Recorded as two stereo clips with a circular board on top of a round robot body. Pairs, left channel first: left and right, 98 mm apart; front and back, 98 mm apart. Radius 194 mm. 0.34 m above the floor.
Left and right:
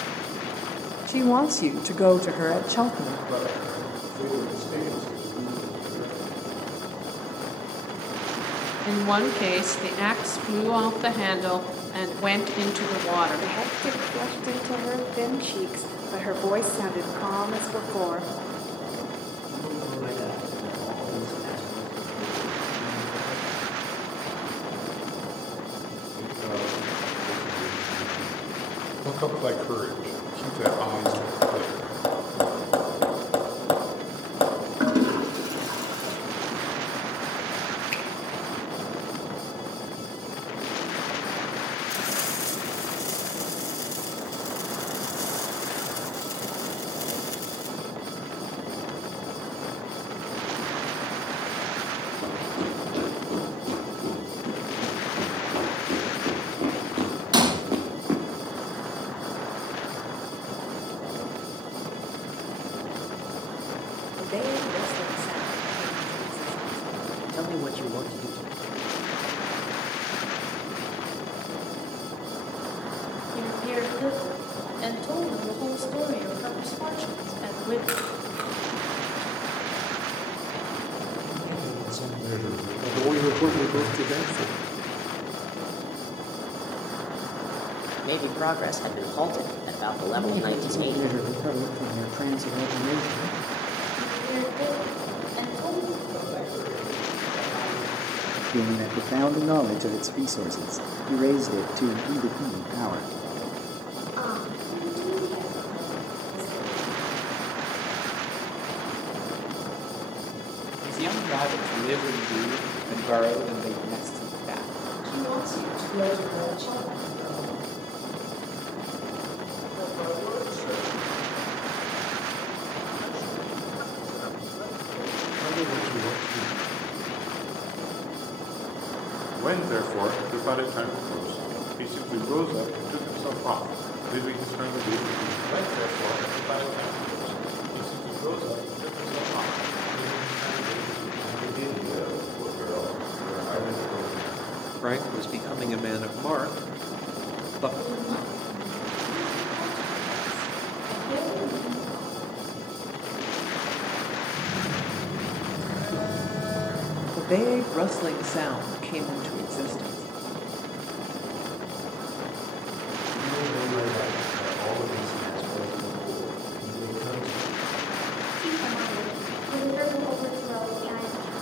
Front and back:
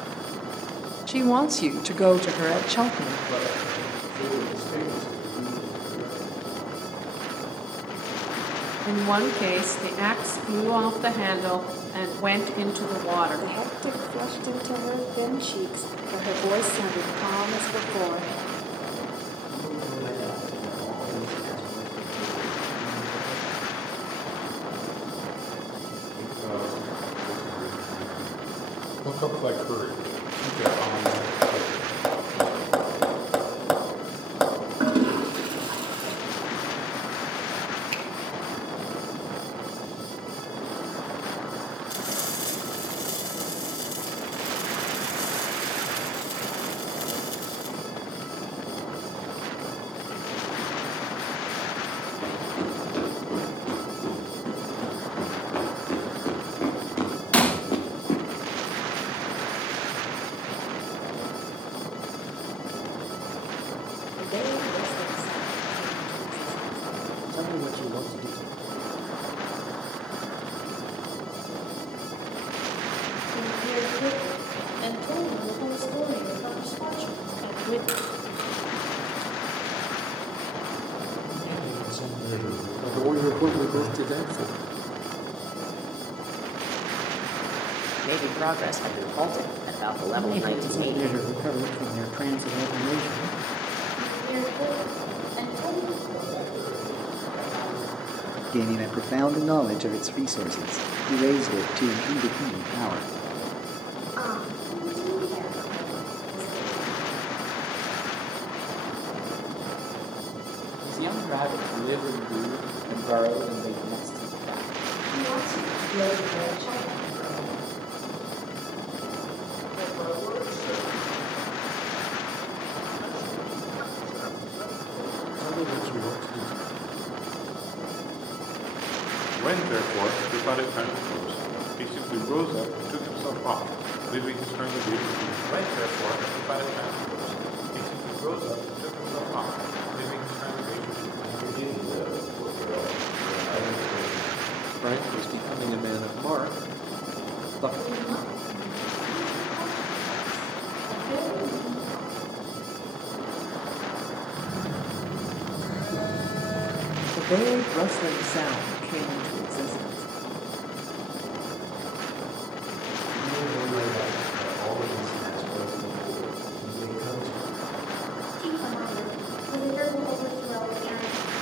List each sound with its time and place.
1.1 s a woman speaking: 80° left, 0.8 m
3.3 s a man speaking: 40° right, 8 m
8.8 s a woman speaking: 160° right, 1.4 m
13.4 s a woman speaking: 165° right, 1.5 m
19.5 s a man speaking: 5° left, 5.5 m
26.2 s a man speaking: 120° right, 3.5 m
29.0 s a man speaking: straight ahead, 2.5 m
30.6 s tapping: 85° left, 2 m
34.8 s a toilet flushing: 140° right, 1.8 m
37.9 s a finger snap: 160° left, 2 m
41.9 s frying: 35° left, 6 m
52.2 s footsteps: 80° right, 7.5 m; by 58.3 s 15° right, 1.3 m
57.3 s a gunshot: 75° right, 1.2 m
64.2 s a woman speaking: 20° right, 2 m
67.3 s a man speaking: 165° left, 1.6 m
73.3 s a woman speaking: straight ahead, 3 m
77.9 s chewing: 165° right, 2.5 m
81.2 s a man speaking: 35° right, 2.5 m
82.9 s a man speaking: 150° right, 1.1 m
88.0 s a man speaking: 130° left, 1.4 m
90.2 s a man speaking: 120° right, 1.2 m
94.0 s a woman speaking: 130° right, 3.5 m
96.0 s a man speaking: 155° right, 8 m
98.5 s a man speaking: 105° right, 1.0 m
104.2 s a woman speaking: 115° right, 4 m
110.8 s a man speaking: 175° right, 1.8 m
115.0 s a woman speaking: 105° right, 5 m
119.8 s a man speaking: 45° left, 3 m
125.4 s a man speaking: 10° right, 2.5 m
129.4 s a man speaking: 60° right, 1.6 m
135.5 s a man speaking: 115° right, 2.5 m
141.2 s a man speaking: 145° right, 7 m
144.8 s a man speaking: 175° left, 1.0 m
147.8 s a woman speaking: 105° right, 6.5 m
154.3 s a phone buzzing: 25° left, 3 m
157.2 s a woman speaking: 15° left, 1.3 m
163.2 s a man speaking: 130° right, 3 m
168.4 s a woman speaking: 30° right, 5 m